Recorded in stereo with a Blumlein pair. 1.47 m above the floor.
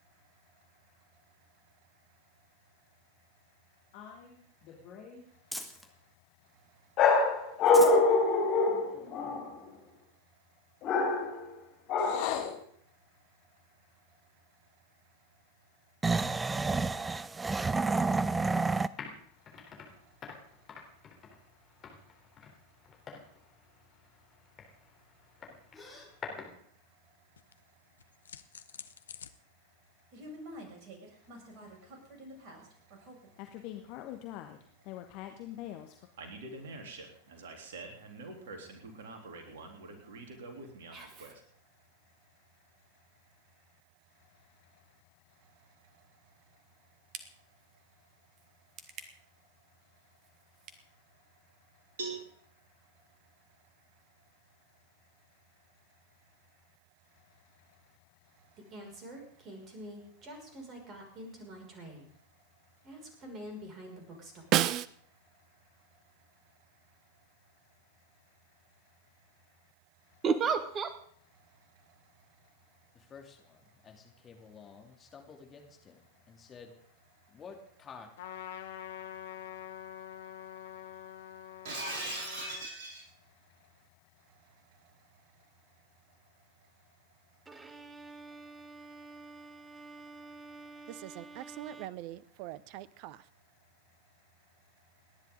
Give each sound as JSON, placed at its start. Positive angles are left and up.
{"t": 3.9, "sound": "a woman speaking", "azimuth_deg": 50, "distance_m": 3.0}
{"t": 5.5, "sound": "crumpling", "azimuth_deg": 0, "distance_m": 1.6}
{"t": 7.0, "sound": "a dog barking", "azimuth_deg": 35, "distance_m": 3.5}
{"t": 12.0, "sound": "a whoosh", "azimuth_deg": 45, "distance_m": 1.5}
{"t": 16.0, "sound": "snoring", "azimuth_deg": -10, "distance_m": 0.5}
{"t": 19.0, "sound": "typing on a keyboard", "azimuth_deg": 25, "distance_m": 3.5}
{"t": 25.7, "sound": "a gasp", "azimuth_deg": 5, "distance_m": 5.5}
{"t": 27.4, "sound": "tearing paper", "azimuth_deg": 65, "distance_m": 0.7}
{"t": 30.1, "sound": "a woman speaking", "azimuth_deg": -40, "distance_m": 6.5}
{"t": 33.4, "sound": "a woman speaking", "azimuth_deg": 45, "distance_m": 1.2}
{"t": 36.2, "sound": "a man speaking", "azimuth_deg": -60, "distance_m": 3.5}
{"t": 40.9, "sound": "whispering", "azimuth_deg": -30, "distance_m": 3.0}
{"t": 47.1, "sound": "a crack", "azimuth_deg": -30, "distance_m": 1.7}
{"t": 52.0, "sound": "a cowbell", "azimuth_deg": -65, "distance_m": 4.0}
{"t": 58.6, "sound": "a woman speaking", "azimuth_deg": -25, "distance_m": 6.0}
{"t": 64.5, "sound": "a snare drum", "azimuth_deg": -35, "distance_m": 0.6}
{"t": 70.2, "sound": "a giggle", "azimuth_deg": -25, "distance_m": 1.2}
{"t": 73.0, "sound": "a man speaking", "azimuth_deg": 25, "distance_m": 3.0}
{"t": 78.2, "sound": "a trumpet", "azimuth_deg": 55, "distance_m": 1.4}
{"t": 81.7, "sound": "breaking glass", "azimuth_deg": -45, "distance_m": 7.5}
{"t": 87.5, "sound": "a violin", "azimuth_deg": -10, "distance_m": 1.3}
{"t": 90.9, "sound": "a woman speaking", "azimuth_deg": -45, "distance_m": 0.7}